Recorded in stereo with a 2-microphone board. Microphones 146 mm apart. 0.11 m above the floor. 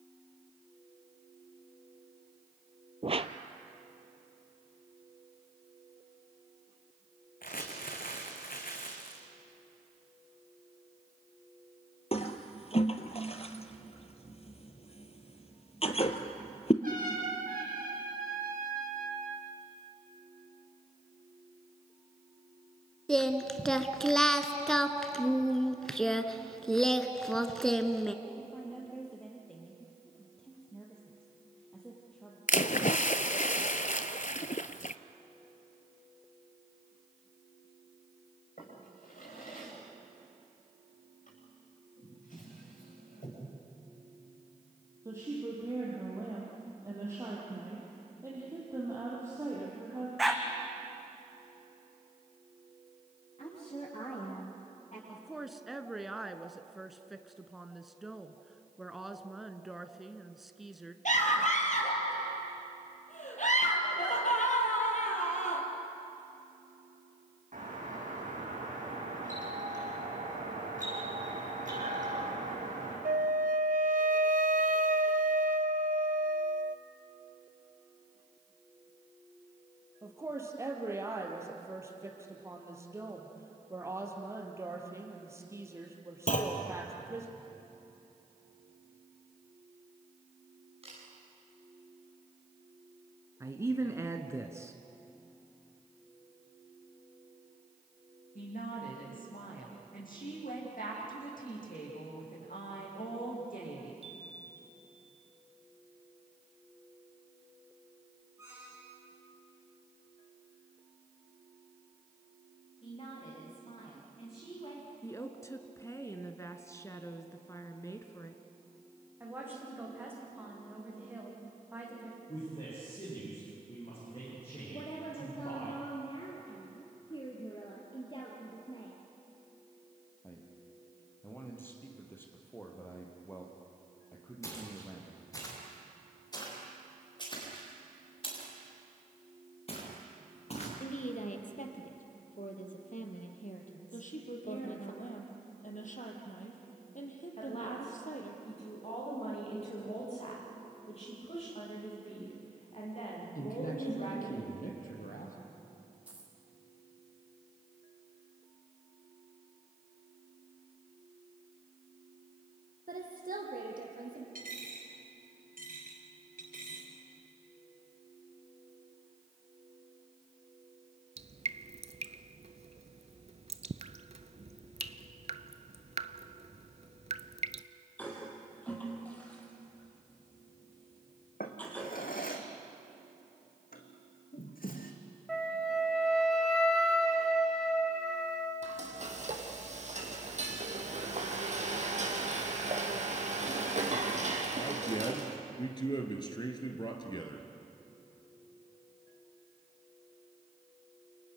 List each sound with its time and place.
3.0 s a whoosh: 40° right (ahead or behind), 0.8 m
7.4 s crumpling: 80° left, 3 m
12.1 s a toilet flushing: 45° left (ahead or behind), 1.3 m
16.8 s a trumpet: 75° right (ahead or behind), 4.5 m
23.1 s singing: 5° left (ahead or behind), 1.1 m
28.3 s a woman speaking: 5° left (ahead or behind), 2.5 m
32.5 s a splash: 60° left (ahead or behind), 0.8 m
38.6 s a drawer: 65° left (ahead or behind), 9 m
45.0 s a woman speaking: 20° right (ahead or behind), 4.5 m
50.2 s a dog barking: centre (ahead or behind), 2.5 m
53.4 s a woman speaking: 45° left (ahead or behind), 7.5 m
55.1 s a woman speaking: centre (ahead or behind), 1.1 m
61.0 s a scream: 55° left (ahead or behind), 3.5 m
67.5 s a doorbell: 60° right (ahead or behind), 7.5 m
73.0 s a flute: 70° right (ahead or behind), 0.6 m
80.0 s a woman speaking: 20° right (ahead or behind), 3.5 m
86.3 s a clunk: 65° left (ahead or behind), 2.5 m
90.8 s a camera shutter: 40° right (ahead or behind), 9 m
93.4 s a man speaking: 20° right (ahead or behind), 1.3 m
98.3 s a woman speaking: 70° left (ahead or behind), 7.5 m
104.0 s a chime: 40° right (ahead or behind), 1.6 m
108.4 s a squeak: 20° right (ahead or behind), 5.5 m
112.8 s a woman speaking: 40° left (ahead or behind), 9 m
115.0 s a woman speaking: 20° left (ahead or behind), 1.6 m
119.2 s a woman speaking: 15° right (ahead or behind), 8.5 m
122.3 s a man speaking: 40° left (ahead or behind), 8.5 m
124.7 s a woman speaking: 35° left (ahead or behind), 3 m
130.2 s a man speaking: 15° left (ahead or behind), 3.5 m
134.4 s footsteps: 20° left (ahead or behind), 8 m; by 140.7 s 45° left (ahead or behind), 8 m
140.8 s a woman speaking: 60° left (ahead or behind), 2.5 m
143.9 s a woman speaking: 60° left (ahead or behind), 3.5 m
147.4 s a woman speaking: 45° left (ahead or behind), 9.5 m
153.3 s a man speaking: 70° left (ahead or behind), 4.5 m
156.1 s a dropped coin: 10° right (ahead or behind), 4 m
162.9 s a woman speaking: 70° right (ahead or behind), 5 m
164.3 s a dropped coin: 75° right (ahead or behind), 5.5 m
171.2 s dripping: 50° right (ahead or behind), 0.7 m
178.0 s a toilet flushing: 10° left (ahead or behind), 4 m
181.4 s a drawer: 75° left (ahead or behind), 2.5 m
185.3 s a flute: centre (ahead or behind), 3 m
188.6 s frying: 55° right (ahead or behind), 3 m
194.6 s a man speaking: 30° left (ahead or behind), 2.5 m